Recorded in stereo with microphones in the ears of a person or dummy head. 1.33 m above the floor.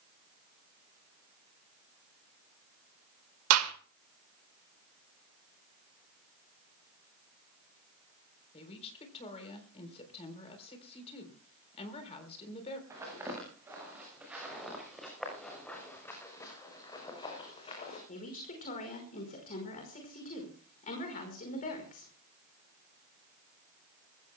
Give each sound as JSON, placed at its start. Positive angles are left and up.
{"t": 3.5, "sound": "a gunshot", "side_deg": -80, "distance_m": 1.6}
{"t": 8.5, "sound": "a woman speaking", "side_deg": 30, "distance_m": 3.5}
{"t": 12.9, "sound": "footsteps", "side_deg": -15, "distance_m": 8.5}
{"t": 18.1, "sound": "a woman speaking", "side_deg": 45, "distance_m": 5.0}